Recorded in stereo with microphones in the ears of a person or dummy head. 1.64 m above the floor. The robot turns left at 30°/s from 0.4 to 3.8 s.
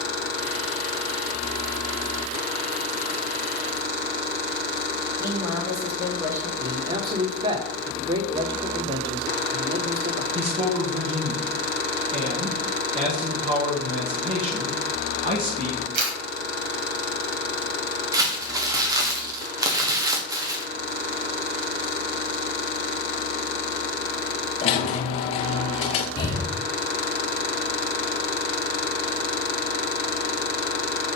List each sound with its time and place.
5.2 s a woman speaking: 15° right (ahead or behind), 2 m
6.6 s a man speaking: 30° right (ahead or behind), 0.8 m
10.3 s a man speaking: 35° right (ahead or behind), 1.3 m
15.9 s a camera shutter: 65° right (ahead or behind), 3 m
18.1 s crumpling: 20° right (ahead or behind), 1.0 m
24.6 s a squeak: 45° left (ahead or behind), 0.8 m
26.2 s breathing: 30° left (ahead or behind), 1.2 m